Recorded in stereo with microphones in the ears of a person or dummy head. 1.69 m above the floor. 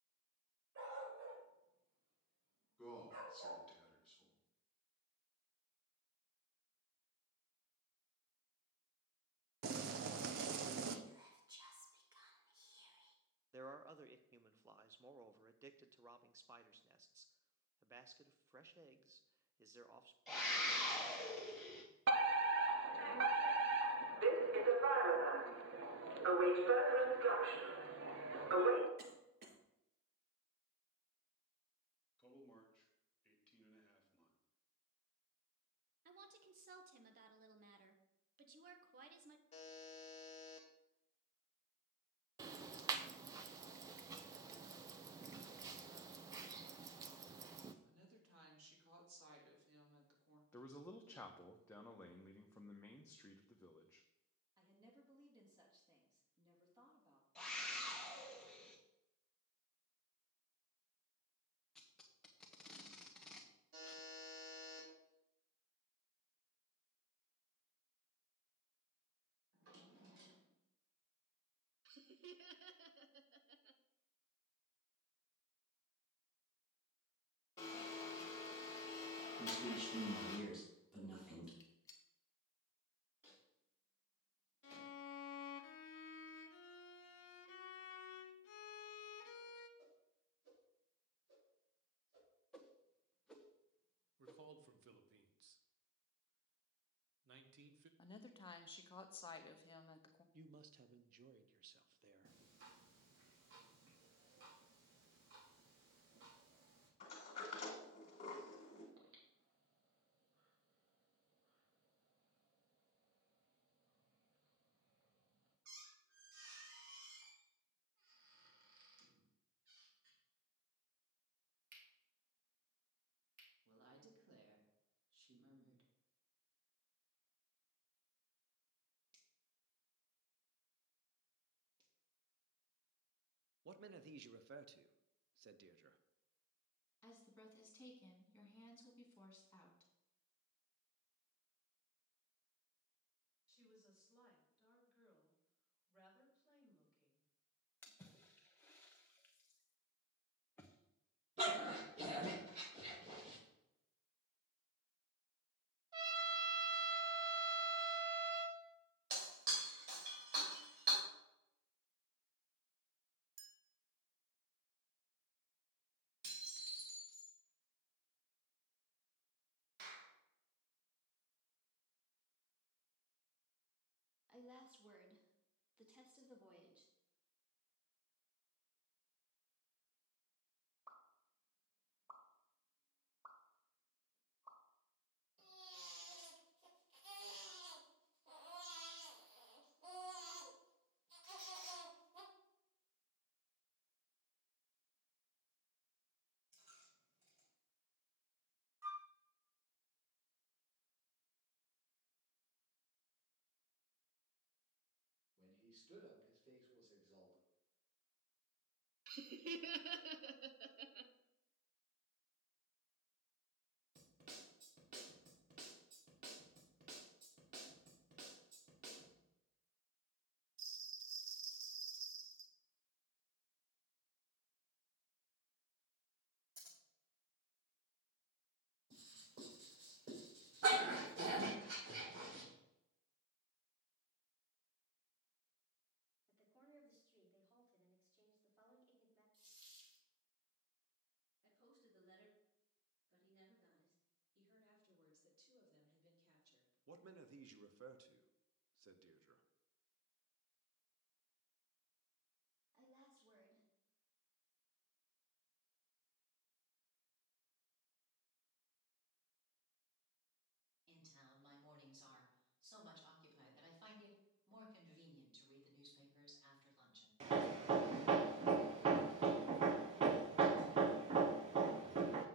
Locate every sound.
0.8 s a dog barking: 65° right (ahead or behind), 3 m; by 3.6 s 50° right (ahead or behind), 3.5 m
2.8 s a man speaking: centre (ahead or behind), 5 m
9.6 s boiling: 60° right (ahead or behind), 0.8 m
11.1 s whispering: 20° right (ahead or behind), 1.5 m
13.5 s a man speaking: 15° right (ahead or behind), 0.6 m
20.3 s a scream: centre (ahead or behind), 3.5 m
22.1 s a fire alarm: 65° right (ahead or behind), 1.0 m
29.0 s a cough: 55° right (ahead or behind), 1.9 m
32.2 s a man speaking: 5° left (ahead or behind), 2.5 m
36.0 s a woman speaking: 50° right (ahead or behind), 1.3 m
39.5 s a buzzer: 40° left (ahead or behind), 0.9 m
42.4 s ticking: 20° right (ahead or behind), 0.6 m
47.8 s a woman speaking: 85° right, 3 m
50.5 s a man speaking: 15° left (ahead or behind), 0.6 m
54.6 s a woman speaking: 20° right (ahead or behind), 2.5 m
57.4 s a scream: 5° left (ahead or behind), 1.4 m
61.8 s tape being pulled: 5° left (ahead or behind), 0.9 m
63.7 s a buzzer: 70° right (ahead or behind), 4.5 m
69.5 s a drawer: 65° right (ahead or behind), 3 m
71.8 s laughter: 65° right (ahead or behind), 0.8 m
77.6 s a blender: 20° left (ahead or behind), 1.7 m
79.4 s a man speaking: centre (ahead or behind), 3.5 m
81.6 s a gunshot: 20° left (ahead or behind), 1.3 m
83.2 s a microwave: 10° right (ahead or behind), 3 m
84.6 s a violin: 70° left (ahead or behind), 0.8 m
89.8 s a whoosh: 60° right (ahead or behind), 4.5 m
92.5 s a whoosh: 5° left (ahead or behind), 1.1 m
94.2 s a man speaking: 65° right (ahead or behind), 1.0 m
98.0 s a woman speaking: 30° left (ahead or behind), 0.8 m
100.3 s a man speaking: 45° right (ahead or behind), 0.8 m
102.2 s ticking: 70° right (ahead or behind), 2.5 m
107.0 s a sliding door: 40° left (ahead or behind), 2 m
109.0 s breathing: 80° right, 2.5 m
115.7 s a squeak: 60° right (ahead or behind), 2.5 m
121.7 s cutlery clinking: 50° right (ahead or behind), 2.0 m
123.7 s a woman speaking: 80° right, 2.5 m
129.1 s a finger snap: 25° right (ahead or behind), 2.5 m
133.7 s a man speaking: 55° right (ahead or behind), 0.7 m
137.0 s a woman speaking: 15° left (ahead or behind), 2.5 m
143.5 s a woman speaking: 5° right (ahead or behind), 4 m
147.8 s a splash: 10° left (ahead or behind), 0.9 m
151.4 s a dog barking: 35° right (ahead or behind), 5.5 m
155.9 s a trumpet: 20° right (ahead or behind), 1.3 m
159.1 s breaking glass: 50° right (ahead or behind), 3.5 m
163.4 s a clink: 55° right (ahead or behind), 1.2 m
166.2 s dishes clattering: 65° right (ahead or behind), 2.5 m
169.8 s a clap: 55° right (ahead or behind), 1.9 m
174.3 s a woman speaking: 5° right (ahead or behind), 1.5 m
180.9 s a pop: 15° right (ahead or behind), 2 m
185.4 s a baby crying: 30° right (ahead or behind), 4 m
191.2 s a squeak: 30° right (ahead or behind), 3 m
196.5 s a dropped coin: 35° right (ahead or behind), 3 m
198.8 s a flute: 10° right (ahead or behind), 0.5 m
205.4 s a man speaking: 40° right (ahead or behind), 4.5 m
209.1 s laughter: 50° right (ahead or behind), 0.9 m
213.9 s a snare drum: 45° right (ahead or behind), 2.5 m
220.6 s a bell: 70° right (ahead or behind), 1.4 m
226.6 s scissors: 25° right (ahead or behind), 1.8 m
228.9 s writing: 55° right (ahead or behind), 4 m
230.6 s a dog barking: 65° right (ahead or behind), 4 m
236.3 s a woman speaking: 10° right (ahead or behind), 4 m
239.3 s a dropped coin: 25° right (ahead or behind), 3 m
241.4 s a woman speaking: 70° right (ahead or behind), 4.5 m
244.3 s a woman speaking: 55° right (ahead or behind), 4 m
246.9 s a man speaking: 85° right, 1.0 m
252.7 s a woman speaking: 40° right (ahead or behind), 2 m
260.9 s a woman speaking: 30° right (ahead or behind), 4.5 m
267.2 s hammering: 35° right (ahead or behind), 0.8 m